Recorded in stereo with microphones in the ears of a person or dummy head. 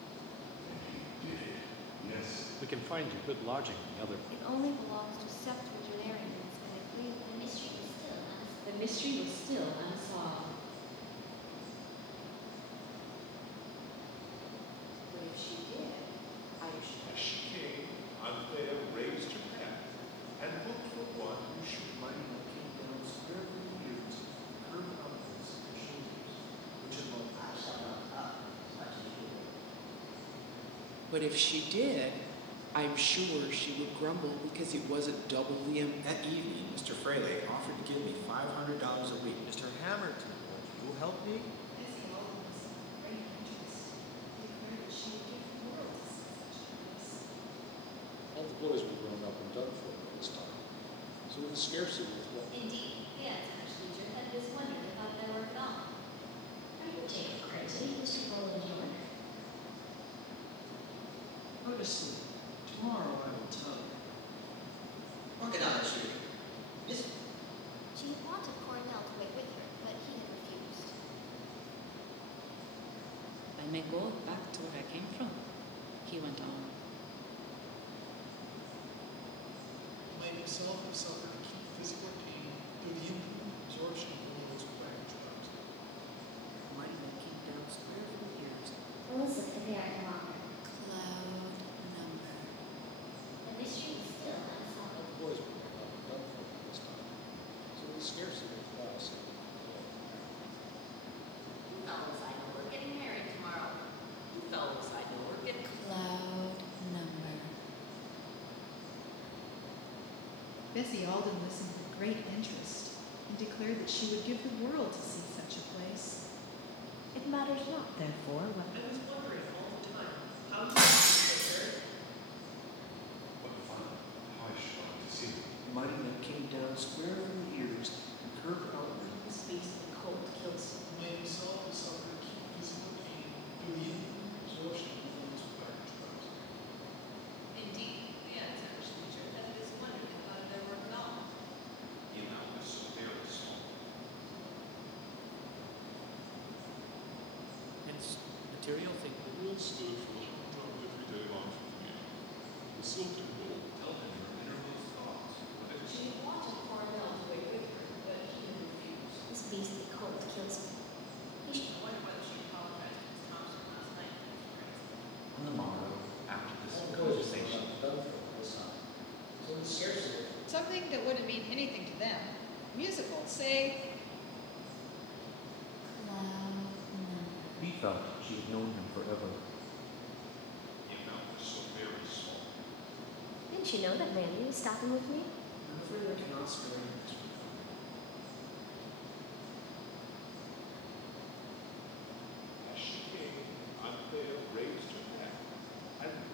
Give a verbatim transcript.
We can find you good lodging in the other. It only belongs to septuagenarians, and if we, the mystery was still unsolved. The mystery was still unsolved. But if she did, how did she? As she came, Anthea raised her path and looked for one who should might looking down squarely years her mountains and shoulders, which had long I shall not up as much as you. But if she did, I'm sure she would grumble because it wasn't double the amount. That evening, Mister Fraley offered to give me five hundred dollars a week. Mister Hammerton, would you help me? As he always had great interest, he heard that she would give worlds such as this. All the boys were grown up and done for by this time, so the scarcity was what. Indeed, the Spanish teacher had this wonder they thought they were gone. Are you taking crazy, Mister Roland York? Go to sleep. Tomorrow I will tell you. Organize you. Miss. She had wanted Cornell to wait with her, but he had refused. I may go back to where I came from, he went on. You might yourself have suffered acute physical pain through the imprudent absorption of one of those quiet drugs. Might have keep down square for years. Let's look at the art no longer. The mystery is still unsolved. The boys were done for by this time, so the scarcity of class. You fellows I know are getting married tomorrow. You fellows I know are getting cloud number. Bessie Alden listened with great interest and declared that she would give the world to see such a place. It matters not, therefore, what I was wondering all the time how you mighty men came down square from the ears and curved outward. The space of the cold kills him. May himself have suffered acute physical pain through the absorption of one's quiet drugs. Indeed, the Spanish teacher had this wonder they thought they were gone. You know, was so very small. Hence, material thing. The world stood for the humdrum everyday life of the man. The silk and gold tell him her innermost thoughts. She had wanted Cornell to wait with her, but he had refused. This beastly cold kills me. He should wonder whether she apologized to Miss Thompson last night. On the morrow, after this conversation, so it's scarcely something that wouldn't mean anything to them. Musical, say. Cloud number. We felt she had known him forever. The amount was so very small. Didn't you know that Randy was stopping with me? I'm afraid I cannot spare you this week. As she came, Anthea raised her hand and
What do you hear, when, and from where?
0.7 s a man speaking: 60° left (ahead or behind), 3.5 m
2.6 s a man speaking: 10° right (ahead or behind), 0.6 m
4.3 s a woman speaking: 85° left, 0.8 m
7.3 s a woman speaking: 40° left (ahead or behind), 1.8 m
8.7 s a woman speaking: 45° right (ahead or behind), 0.9 m
15.1 s a woman speaking: 20° left (ahead or behind), 1.2 m
17.0 s a man speaking: 10° left (ahead or behind), 2.5 m
21.9 s a man speaking: 20° right (ahead or behind), 1.5 m
27.4 s a man speaking: 15° right (ahead or behind), 3.5 m
31.1 s a woman speaking: 50° right (ahead or behind), 0.8 m
36.0 s a man speaking: 65° right (ahead or behind), 1.0 m
39.5 s a man speaking: 50° left (ahead or behind), 0.6 m
41.8 s a woman speaking: 35° right (ahead or behind), 2.0 m
48.4 s a man speaking: 25° left (ahead or behind), 1.1 m
52.5 s a woman speaking: 30° right (ahead or behind), 1.4 m
56.8 s a woman speaking: 55° left (ahead or behind), 3.5 m
61.6 s a woman speaking: 70° left (ahead or behind), 1.0 m
65.4 s a man speaking: 35° right (ahead or behind), 3.5 m
68.0 s a woman speaking: 85° left, 1.0 m
73.6 s a woman speaking: 45° right (ahead or behind), 0.7 m
80.1 s a man speaking: 65° right (ahead or behind), 1.5 m
86.7 s a man speaking: 65° right (ahead or behind), 0.7 m
89.1 s a woman speaking: 10° right (ahead or behind), 1.8 m
90.6 s a woman speaking: 65° right (ahead or behind), 0.6 m
93.4 s a woman speaking: 30° left (ahead or behind), 3 m
94.9 s a man speaking: 25° left (ahead or behind), 1.0 m
101.7 s a woman speaking: centre (ahead or behind), 4 m
104.3 s a woman speaking: 50° left (ahead or behind), 1.5 m
105.6 s a woman speaking: 20° left (ahead or behind), 0.8 m
110.7 s a woman speaking: 60° left (ahead or behind), 0.6 m
117.2 s a woman speaking: 30° left (ahead or behind), 0.6 m
118.7 s a woman speaking: 50° right (ahead or behind), 2.5 m
120.7 s breaking glass: 10° right (ahead or behind), 2.5 m
123.4 s a man speaking: 10° left (ahead or behind), 3 m
125.7 s a man speaking: 30° left (ahead or behind), 1.5 m
129.2 s a woman speaking: 5° right (ahead or behind), 2 m
130.9 s a man speaking: 50° left (ahead or behind), 4 m
137.5 s a woman speaking: 50° left (ahead or behind), 2.5 m
142.1 s a man speaking: 85° right, 1.2 m
147.8 s a man speaking: 70° right (ahead or behind), 0.7 m
149.2 s a man speaking: 35° right (ahead or behind), 1.3 m
153.8 s a man speaking: 60° left (ahead or behind), 1.9 m
155.8 s a woman speaking: 50° left (ahead or behind), 2.5 m
159.3 s a woman speaking: 15° right (ahead or behind), 2 m
161.7 s a woman speaking: 60° right (ahead or behind), 1.7 m
165.3 s a man speaking: 10° left (ahead or behind), 2 m
166.7 s a man speaking: 60° left (ahead or behind), 3.5 m
170.5 s a woman speaking: 40° left (ahead or behind), 0.9 m
175.8 s a woman speaking: 20° left (ahead or behind), 0.8 m
177.6 s a man speaking: 35° left (ahead or behind), 0.6 m
180.8 s a man speaking: 85° left, 2.5 m
183.5 s a woman speaking: 50° left (ahead or behind), 0.7 m
185.7 s a man speaking: 35° left (ahead or behind), 3.5 m
192.6 s a man speaking: 40° left (ahead or behind), 1.2 m